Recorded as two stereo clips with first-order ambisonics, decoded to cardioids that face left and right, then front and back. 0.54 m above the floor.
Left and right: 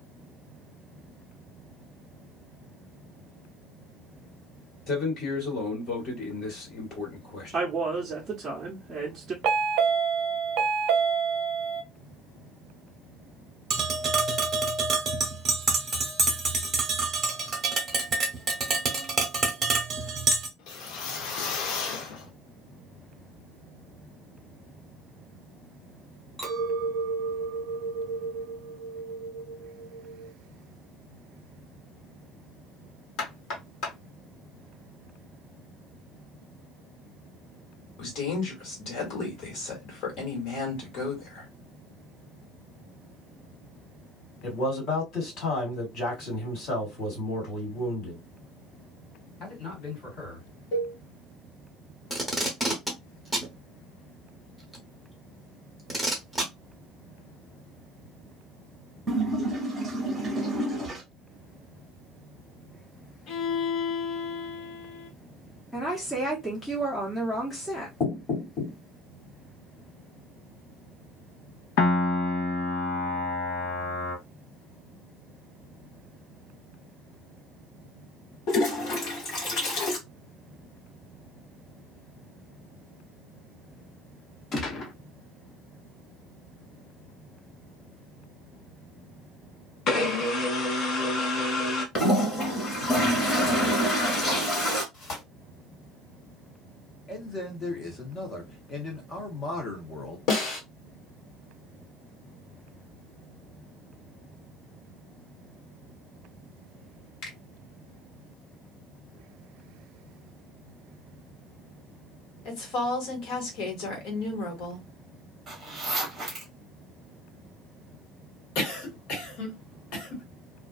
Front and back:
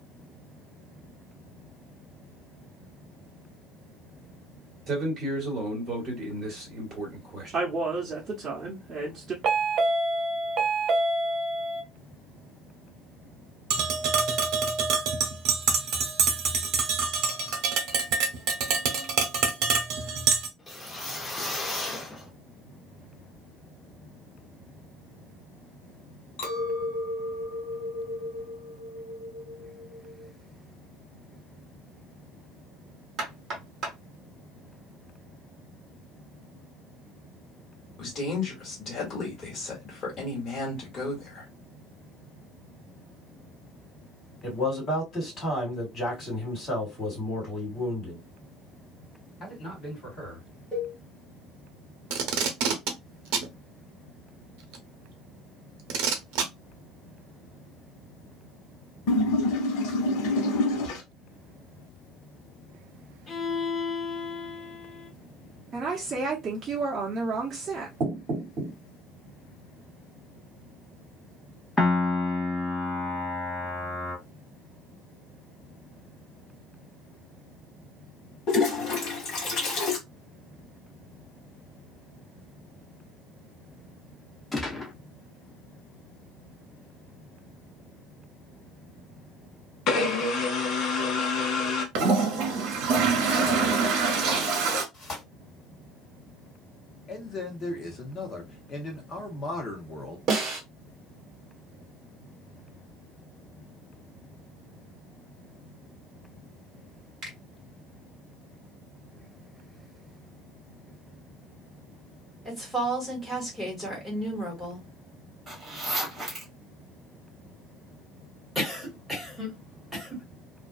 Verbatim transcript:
Seven peers alone voted in this important question. I was at the time, and still... It was dangerous, deadly, they said, for any man to go there. It was about this time that Jackson himself was mortally wounded. Had it not been for her, and I say I think you are on the wrong scent. And then there is another, and in our modern world, its falls and cascades are innumerable.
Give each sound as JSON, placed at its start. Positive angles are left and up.
{"t": 4.9, "sound": "a man speaking", "azimuth_deg": 140, "distance_m": 1.8}
{"t": 7.5, "sound": "a man speaking", "azimuth_deg": -150, "distance_m": 0.7}
{"t": 9.4, "sound": "a chime", "azimuth_deg": -130, "distance_m": 0.8}
{"t": 13.7, "sound": "tapping", "azimuth_deg": -160, "distance_m": 0.8}
{"t": 20.6, "sound": "a whoosh", "azimuth_deg": 75, "distance_m": 0.6}
{"t": 26.4, "sound": "a clink", "azimuth_deg": 5, "distance_m": 1.4}
{"t": 33.2, "sound": "knocking", "azimuth_deg": 125, "distance_m": 1.1}
{"t": 38.0, "sound": "a woman speaking", "azimuth_deg": 60, "distance_m": 1.5}
{"t": 44.4, "sound": "a man speaking", "azimuth_deg": 60, "distance_m": 1.9}
{"t": 49.4, "sound": "a man speaking", "azimuth_deg": 60, "distance_m": 1.9}
{"t": 50.7, "sound": "a cowbell", "azimuth_deg": 70, "distance_m": 1.8}
{"t": 52.1, "sound": "tape being pulled", "azimuth_deg": 180, "distance_m": 0.7}
{"t": 59.1, "sound": "a splash", "azimuth_deg": -10, "distance_m": 0.9}
{"t": 63.3, "sound": "a violin", "azimuth_deg": 60, "distance_m": 0.5}
{"t": 65.7, "sound": "a woman speaking", "azimuth_deg": 165, "distance_m": 0.8}
{"t": 68.0, "sound": "knocking", "azimuth_deg": 135, "distance_m": 1.4}
{"t": 71.8, "sound": "a piano", "azimuth_deg": 80, "distance_m": 1.3}
{"t": 78.5, "sound": "a toilet flushing", "azimuth_deg": 45, "distance_m": 1.2}
{"t": 84.5, "sound": "a gunshot", "azimuth_deg": 75, "distance_m": 0.6}
{"t": 89.9, "sound": "a blender", "azimuth_deg": 45, "distance_m": 0.8}
{"t": 92.0, "sound": "a toilet flushing", "azimuth_deg": 155, "distance_m": 0.9}
{"t": 94.9, "sound": "tearing paper", "azimuth_deg": 60, "distance_m": 1.9}
{"t": 97.1, "sound": "a man speaking", "azimuth_deg": 50, "distance_m": 0.8}
{"t": 100.3, "sound": "a snare drum", "azimuth_deg": 130, "distance_m": 1.3}
{"t": 107.2, "sound": "a finger snap", "azimuth_deg": 125, "distance_m": 1.4}
{"t": 112.5, "sound": "a woman speaking", "azimuth_deg": 85, "distance_m": 1.3}
{"t": 115.5, "sound": "a zipper", "azimuth_deg": -130, "distance_m": 1.3}
{"t": 118.5, "sound": "a cough", "azimuth_deg": 95, "distance_m": 1.4}